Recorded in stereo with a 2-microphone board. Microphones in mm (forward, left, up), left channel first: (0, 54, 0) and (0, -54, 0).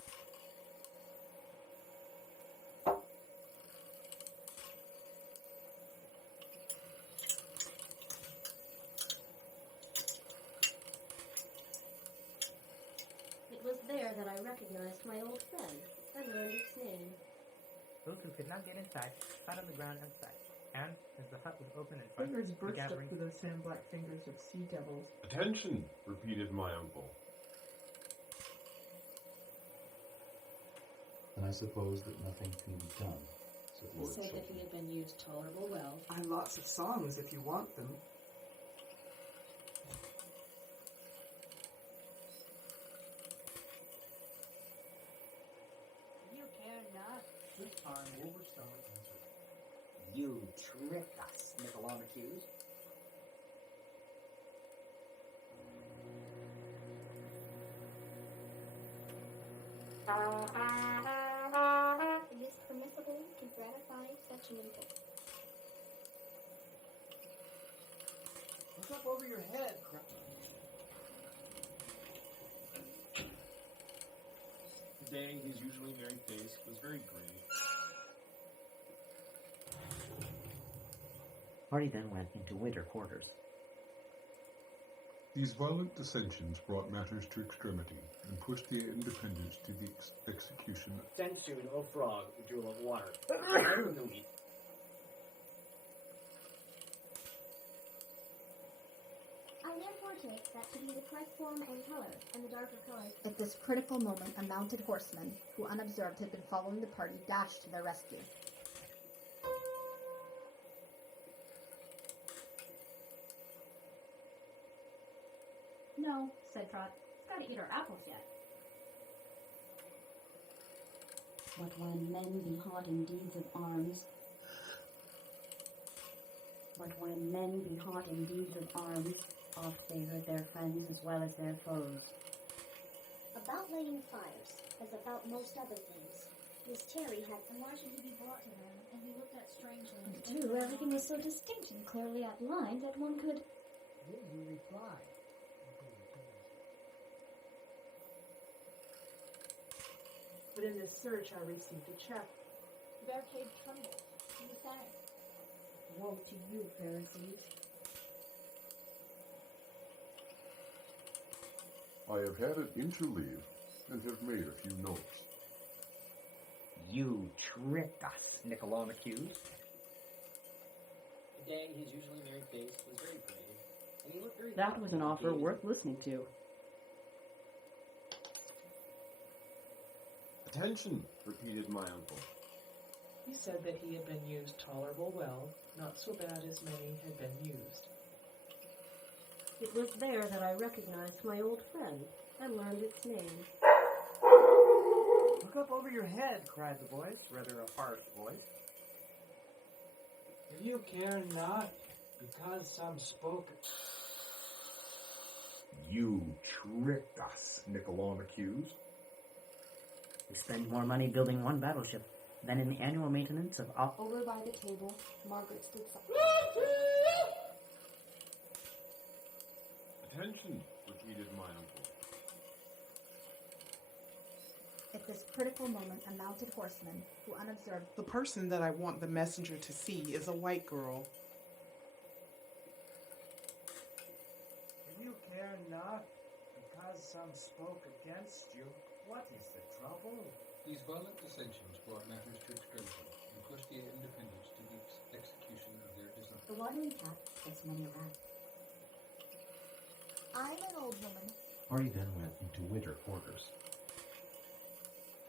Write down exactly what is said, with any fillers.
It was there that I recognized my old friend and learned its name. Those who could not get inside sat on the ground outside, and, as the hut was open and front, fingers burst up through those sand-black fingers of sea devils. "Attention!" repeated my uncle. And I suppose that nothing can be done. He said that he had been used tolerable well. I have lots of songs if you want them. You cannot. This time, Wolverstone answered. "You trick us," Nicolon accused. It is permissible to gratify such an impulse. "Look up over your head," cried. Today, his usually merry face was very grave. Party then went into winter quarters. These violent dissensions brought matters to extremity and pushed the Independents to the ex execution. Then soon a frog drew of water. I therefore take that to be the correct form and color, and the darker color. At this critical moment, a mounted horseman, who unobserved had been following the party, dashed to their rescue. "No," said Trot. "We've got to eat our apples yet." "But when men be hot in deeds of arms, but when men be hot in deeds of arms, oft they hurt their friends as well as their foes." About lighting fires, as about most other things, Miss Terry had some washing to be brought to him, and he looked at strangely. And too, everything was so distinct and clearly outlined that one could... Did he reply? But in this search I received a check. Barricade trembled. He said, "Woe to you, Pharisees." "I have had an interleave and have made a few notes." "You trick us," Nicolon accused. Today his usually merry face was very grave, and he looked very... That was an offer worth listening to. "Attention!" repeated my uncle. He said that he had been used tolerable well, not so bad as many had been used. It was there that I recognized my old friend and learned its name. "Look up over your head," cried the voice, rather a harsh voice. "You care not, because some spoke..." "You tricked us," Nicolon accused. "We spend more money building one battleship than in the annual maintenance of all..." Over by the table, Margaret stood silent. "Attention!" repeated my uncle. At this critical moment, a mounted horseman, who unobserved... The person that I want the messenger to see is a white girl. "You care not, because some spoke against you. What is the trouble?" These violent dissensions brought matters to extremity and pushed the Independents to the ex execution of their design. The watering tap gets many a rat. "I'm an old woman." Party then went into winter quarters.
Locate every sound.
2.9 s a thud: 75° right (ahead or behind), 2 m
6.7 s crushing: 60° right (ahead or behind), 1.7 m
13.5 s a woman speaking: 5° right (ahead or behind), 0.9 m
16.2 s a cat meowing: 55° right (ahead or behind), 0.7 m
18.1 s a man speaking: 20° left (ahead or behind), 0.5 m
22.2 s a woman speaking: 25° right (ahead or behind), 0.9 m
25.2 s a man speaking: 15° right (ahead or behind), 1.0 m
31.4 s a man speaking: 35° right (ahead or behind), 1.3 m
34.0 s a woman speaking: 65° right (ahead or behind), 2 m
36.1 s a woman speaking: 30° right (ahead or behind), 1.5 m
39.8 s tearing paper: 60° right (ahead or behind), 1.6 m
46.2 s a man speaking: 65° right (ahead or behind), 2.5 m
47.6 s a man speaking: 65° right (ahead or behind), 2.5 m
50.0 s a man speaking: 35° right (ahead or behind), 1.4 m
55.5 s a microwave: 15° right (ahead or behind), 1.0 m
60.1 s a trumpet: 45° left (ahead or behind), 1.0 m
62.3 s a woman speaking: 70° right (ahead or behind), 2 m
68.8 s a man speaking: 40° left (ahead or behind), 0.9 m
70.1 s keys jangling: 65° left (ahead or behind), 0.7 m
75.0 s a man speaking: 50° left (ahead or behind), 1.5 m
77.5 s a squeak: 75° left (ahead or behind), 0.9 m
79.7 s a whoosh: 60° right (ahead or behind), 1.7 m
81.7 s a man speaking: 15° right (ahead or behind), 0.5 m
85.3 s a man speaking: 35° right (ahead or behind), 0.7 m
91.1 s a man speaking: 20° left (ahead or behind), 1.3 m
93.3 s a sneeze: 15° left (ahead or behind), 0.6 m
99.6 s a woman speaking: 40° left (ahead or behind), 0.8 m
103.2 s a woman speaking: 35° left (ahead or behind), 0.6 m
109.4 s a piano: 35° right (ahead or behind), 1.8 m
116.0 s a woman speaking: 30° right (ahead or behind), 1.2 m
121.6 s a woman speaking: 50° left (ahead or behind), 0.7 m
124.4 s a gasp: 40° right (ahead or behind), 2 m
126.8 s a woman speaking: 15° left (ahead or behind), 0.8 m
133.3 s a woman speaking: 60° left (ahead or behind), 1.3 m
137.5 s a woman speaking: 55° left (ahead or behind), 1.2 m
140.1 s a woman speaking: 60° right (ahead or behind), 1.4 m
144.0 s a man speaking: 50° right (ahead or behind), 2.0 m
150.6 s a woman speaking: 15° left (ahead or behind), 1.8 m
153.0 s a woman speaking: 45° left (ahead or behind), 1.4 m
155.9 s a woman speaking: 20° right (ahead or behind), 1.1 m
162.1 s a man speaking: 35° right (ahead or behind), 0.7 m
166.8 s a man speaking: 15° right (ahead or behind), 0.7 m
171.4 s a man speaking: 55° right (ahead or behind), 1.3 m
174.6 s a woman speaking: 15° right (ahead or behind), 0.6 m
178.1 s a dropped coin: 45° right (ahead or behind), 0.5 m
180.5 s a man speaking: 35° left (ahead or behind), 0.6 m
183.3 s a woman speaking: 10° left (ahead or behind), 1.5 m
189.6 s a woman speaking: 20° right (ahead or behind), 1.1 m
193.6 s a dog barking: 15° left (ahead or behind), 0.6 m
195.4 s a man speaking: 20° right (ahead or behind), 0.7 m
200.5 s a man speaking: 70° right (ahead or behind), 1.8 m
203.6 s a hiss: 50° left (ahead or behind), 1.1 m
205.7 s a man speaking: 15° right (ahead or behind), 0.8 m
210.3 s a man speaking: 20° right (ahead or behind), 0.6 m
214.0 s a woman speaking: 45° left (ahead or behind), 0.9 m
216.1 s a scream: 45° left (ahead or behind), 1.3 m
220.0 s a man speaking: 15° left (ahead or behind), 0.8 m
224.9 s a woman speaking: 30° right (ahead or behind), 0.7 m
228.0 s a woman speaking: 5° left (ahead or behind), 0.6 m
234.8 s a man speaking: 30° left (ahead or behind), 1.0 m
240.7 s a man speaking: 65° left (ahead or behind), 1.2 m
246.5 s a woman speaking: 30° left (ahead or behind), 1.5 m
250.3 s a woman speaking: 40° left (ahead or behind), 0.7 m
251.7 s a man speaking: 15° left (ahead or behind), 1.9 m